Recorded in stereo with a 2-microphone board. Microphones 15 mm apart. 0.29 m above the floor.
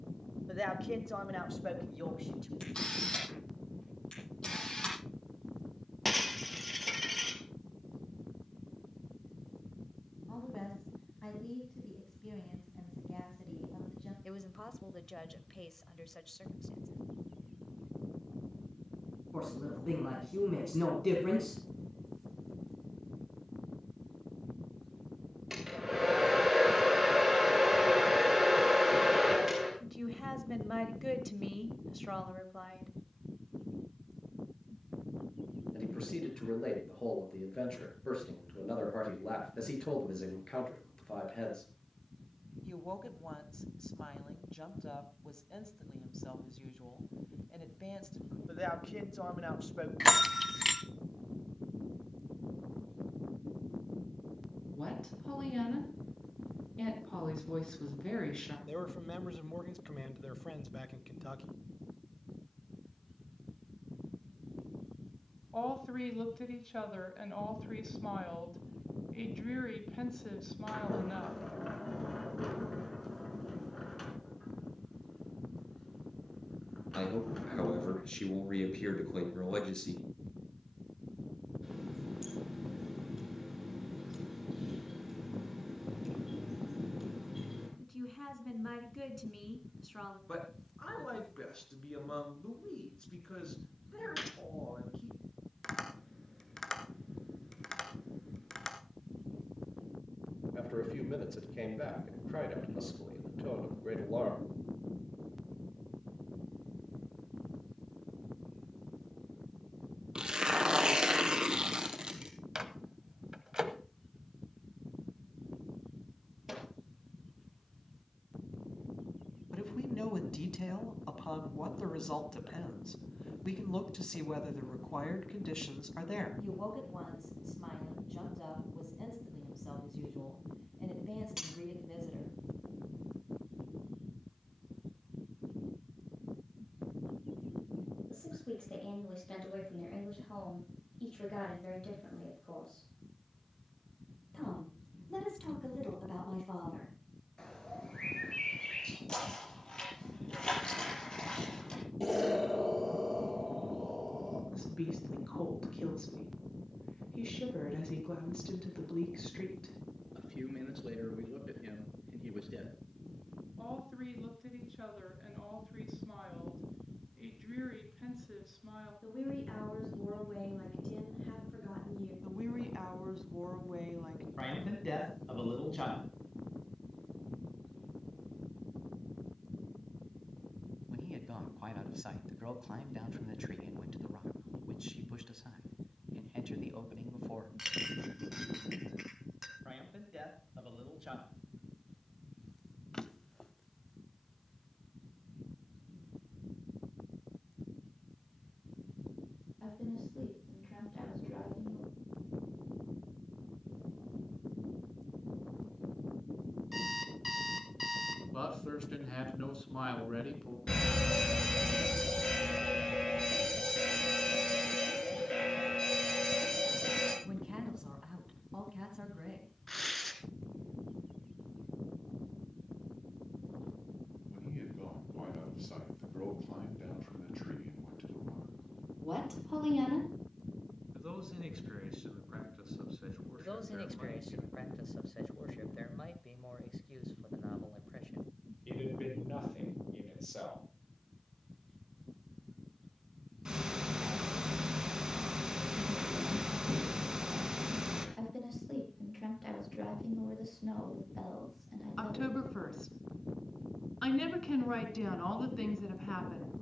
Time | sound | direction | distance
0.5 | a man speaking | 20° right (ahead or behind) | 1.3 m
2.6 | a camera shutter | 80° left | 9.5 m
6.0 | breaking glass | 10° left (ahead or behind) | 1.2 m
10.3 | a woman speaking | 40° left (ahead or behind) | 2.5 m
14.2 | a woman speaking | 20° left (ahead or behind) | 0.9 m
19.3 | a man speaking | 10° left (ahead or behind) | 3.5 m
25.5 | a hair dryer | 20° right (ahead or behind) | 5 m
29.8 | a woman speaking | 10° right (ahead or behind) | 1.5 m
35.7 | a man speaking | 75° left (ahead or behind) | 6.5 m
42.6 | a woman speaking | 40° left (ahead or behind) | 1.3 m
48.5 | a man speaking | 20° left (ahead or behind) | 1.3 m
50.0 | a bell | 10° right (ahead or behind) | 0.8 m
54.7 | a woman speaking | 55° left (ahead or behind) | 5 m
58.7 | a man speaking | 10° left (ahead or behind) | 1.0 m
65.5 | a woman speaking | 25° left (ahead or behind) | 1.4 m
70.7 | a sliding door | 15° left (ahead or behind) | 3.5 m
76.9 | a man speaking | 65° left (ahead or behind) | 4 m
81.6 | a running tap | 30° right (ahead or behind) | 7 m
87.8 | a woman speaking | 5° left (ahead or behind) | 2.5 m
90.3 | a man speaking | 55° left (ahead or behind) | 4.5 m
94.2 | a gunshot | centre (ahead or behind) | 1.4 m
95.6 | tapping | 30° left (ahead or behind) | 1.5 m
100.5 | a man speaking | 30° left (ahead or behind) | 5 m
110.2 | tearing paper | 85° right | 2.0 m
112.5 | a microwave | 50° right (ahead or behind) | 1.0 m
116.5 | a microwave | 25° right (ahead or behind) | 5 m
119.5 | a man speaking | 55° left (ahead or behind) | 2.5 m
126.4 | a woman speaking | 25° left (ahead or behind) | 2.5 m
131.4 | breaking glass | 25° right (ahead or behind) | 4 m
138.1 | a woman speaking | 70° left (ahead or behind) | 10 m
144.3 | a woman speaking | 45° left (ahead or behind) | 8 m
147.4 | a bird | 65° left (ahead or behind) | 4 m
149.1 | knocking | 70° left (ahead or behind) | 8 m
152.0 | an explosion | 10° left (ahead or behind) | 4 m
154.5 | a woman speaking | 75° left (ahead or behind) | 6 m
160.2 | a man speaking | 25° right (ahead or behind) | 3.5 m
163.6 | a woman speaking | 15° right (ahead or behind) | 4.5 m
169.0 | a woman speaking | 75° left (ahead or behind) | 5.5 m
172.2 | a woman speaking | 40° right (ahead or behind) | 2 m
174.4 | a man speaking | 15° left (ahead or behind) | 3 m
180.9 | a man speaking | 45° right (ahead or behind) | 1.9 m
187.6 | a clink | 20° right (ahead or behind) | 1.9 m
189.7 | a man speaking | 40° right (ahead or behind) | 2.0 m
192.9 | a drawer | 45° left (ahead or behind) | 0.7 m
199.6 | a woman speaking | 80° left | 6.5 m
206.7 | an alarm clock | 15° right (ahead or behind) | 2 m
208.3 | a man speaking | 60° left (ahead or behind) | 3 m
210.7 | a fire alarm | 70° left (ahead or behind) | 6 m
217.2 | a woman speaking | 55° right (ahead or behind) | 2.5 m
219.7 | tearing paper | 20° left (ahead or behind) | 1.9 m
224.3 | a man speaking | 35° left (ahead or behind) | 5.5 m
229.0 | a woman speaking | 15° right (ahead or behind) | 8.5 m
230.9 | a man speaking | 65° right (ahead or behind) | 2.5 m
233.4 | a man speaking | 20° left (ahead or behind) | 1.2 m
238.7 | a man speaking | 35° left (ahead or behind) | 7 m
243.4 | ticking | 50° right (ahead or behind) | 2.5 m
248.2 | a woman speaking | 5° right (ahead or behind) | 5 m
252.0 | a woman speaking | 40° left (ahead or behind) | 2.5 m